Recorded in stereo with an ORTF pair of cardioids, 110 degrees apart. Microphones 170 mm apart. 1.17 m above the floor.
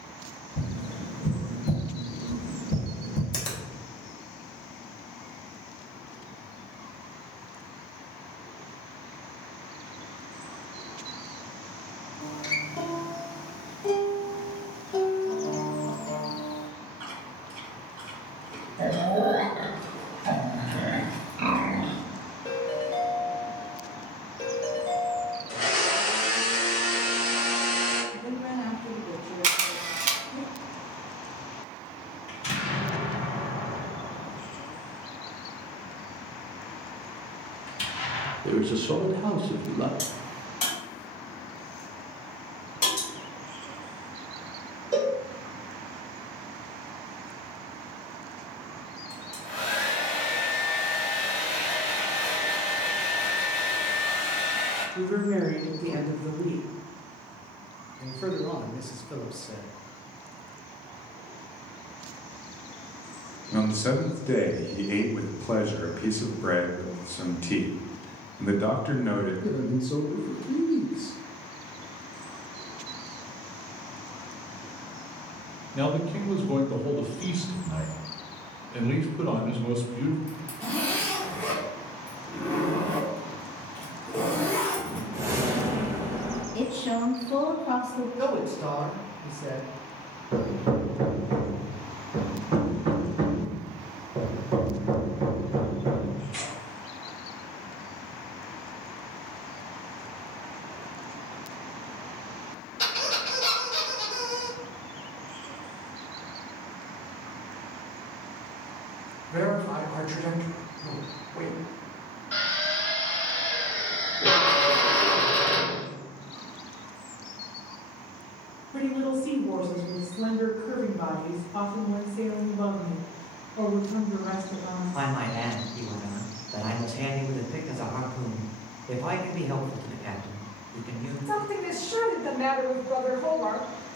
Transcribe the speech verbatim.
There's a solid house if you like. We were married at the end of the week. And further on, Missus Phillips said, on the seventh day, he ate with pleasure a piece of bread with some tea. And the doctor noted, I've been sober for three weeks. Now the king was going to hold a feast at night, and Leif put on his most beautiful. It shone full across the. Go it, star, he said. Verify our trajectory. No, wait. Pretty little seahorses with slender, curving bodies often went sailing above me, or would come to rest upon. I might add, he went on, that I was handy with a pick as a harpoon. If I can be helpful to the captain, you can use. Something is surely the matter with Brother Hobart.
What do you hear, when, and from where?
0.6 s tapping: 70° left, 1.7 m
3.3 s a finger snap: 30° left, 0.7 m
12.2 s a guitar: 25° left, 0.5 m
17.0 s chewing: 65° right, 0.7 m
22.4 s a ringtone: 25° left, 0.6 m
25.5 s a blender: 65° left, 1.4 m
28.1 s a woman speaking: 15° right, 0.5 m
29.4 s a camera shutter: 50° right, 0.6 m
32.3 s an explosion: 45° left, 1.1 m
38.4 s a man speaking: 30° right, 0.5 m
40.0 s a crack: 60° left, 1.3 m
44.9 s a cowbell: 25° right, 0.7 m
49.1 s a hair dryer: 45° left, 1.2 m
55.0 s a woman speaking: 15° right, 0.8 m
58.0 s a man speaking: 5° left, 0.7 m
63.5 s a man speaking: 15° left, 0.7 m
69.4 s a man speaking: 30° left, 0.7 m
75.7 s a man speaking: 5° right, 0.8 m
80.3 s a zipper: 15° left, 0.9 m
85.1 s a whoosh: 15° right, 0.8 m
86.5 s a woman speaking: 40° left, 1.3 m
88.2 s a man speaking: 10° right, 0.8 m
90.3 s hammering: 35° right, 0.6 m
96.3 s tearing paper: straight ahead, 0.8 m
102.8 s a squeak: 40° left, 1.2 m
109.3 s a man speaking: 10° right, 1.0 m
112.3 s a drill: 10° left, 0.9 m
118.7 s a woman speaking: 65° left, 1.5 m
124.9 s a man speaking: 5° right, 0.9 m
131.2 s a woman speaking: straight ahead, 1.0 m